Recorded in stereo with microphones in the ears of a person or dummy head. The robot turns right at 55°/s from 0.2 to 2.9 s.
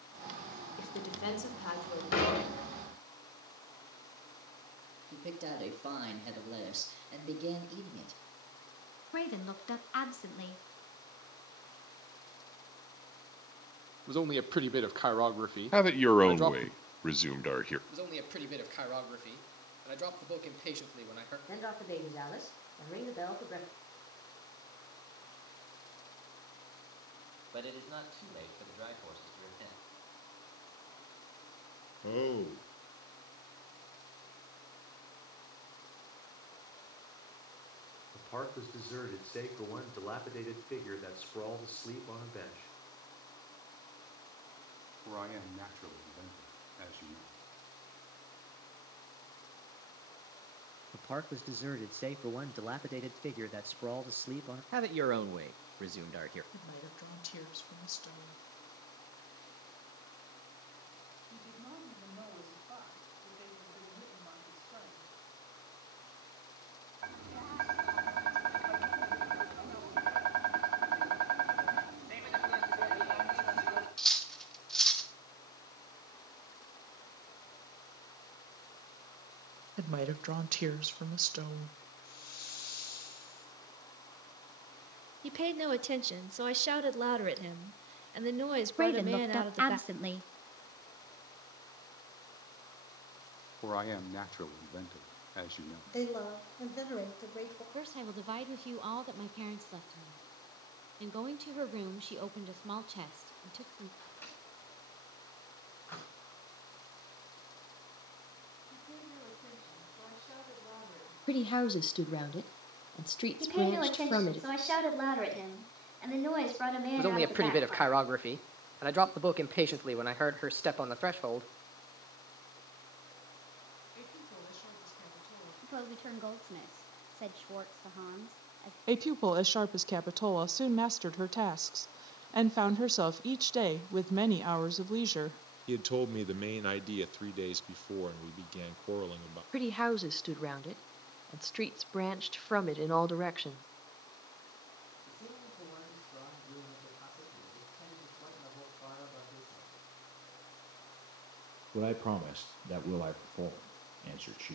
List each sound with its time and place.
0.8 s a woman speaking: 55° left, 4 m; by 2.0 s 125° left, 4 m
2.1 s dishes clattering: 125° left, 4.5 m; by 2.9 s 170° left, 4.5 m
5.1 s a man speaking: 40° right (ahead or behind), 7 m
9.1 s a woman speaking: 70° left (ahead or behind), 1.9 m
14.1 s a man speaking: 25° right (ahead or behind), 1.1 m
15.7 s a man speaking: 5° left (ahead or behind), 0.6 m
17.9 s a man speaking: 45° right (ahead or behind), 3 m
21.5 s a woman speaking: 15° left (ahead or behind), 4.5 m
27.5 s a man speaking: 35° right (ahead or behind), 5 m
32.0 s a man speaking: 80° left, 1.5 m
38.1 s a man speaking: 10° left (ahead or behind), 3.5 m
45.0 s a man speaking: 15° right (ahead or behind), 3.5 m
50.9 s a man speaking: 10° right (ahead or behind), 0.9 m
54.7 s a man speaking: 60° right (ahead or behind), 0.6 m
56.5 s a woman speaking: 75° left (ahead or behind), 2.5 m
61.3 s a woman speaking: 20° right (ahead or behind), 7 m
67.0 s tapping: 55° right (ahead or behind), 2.5 m
74.0 s cutlery clinking: centre (ahead or behind), 1.8 m
79.8 s a woman speaking: 50° right (ahead or behind), 1.2 m
82.0 s a hiss: 55° left (ahead or behind), 2.5 m
85.2 s a woman speaking: 40° right (ahead or behind), 1.3 m
88.8 s a woman speaking: 5° right (ahead or behind), 0.9 m
93.6 s a man speaking: 25° left (ahead or behind), 1.0 m
95.9 s a woman speaking: 20° left (ahead or behind), 4.5 m
97.7 s a woman speaking: 30° right (ahead or behind), 1.7 m
104.0 s a microwave: 10° left (ahead or behind), 8 m
108.7 s a woman speaking: 15° left (ahead or behind), 10 m
111.3 s a woman speaking: 30° left (ahead or behind), 1.2 m
113.4 s a woman speaking: 10° right (ahead or behind), 9.5 m
117.0 s a man speaking: 10° right (ahead or behind), 1.1 m
124.0 s a woman speaking: 55° left (ahead or behind), 7.5 m
125.6 s a woman speaking: 40° right (ahead or behind), 1.4 m
128.9 s a woman speaking: 25° right (ahead or behind), 0.8 m
135.7 s a man speaking: 30° right (ahead or behind), 0.6 m
139.5 s a woman speaking: centre (ahead or behind), 0.6 m
145.1 s a man speaking: 20° left (ahead or behind), 7.5 m
151.7 s a man speaking: 40° right (ahead or behind), 1.3 m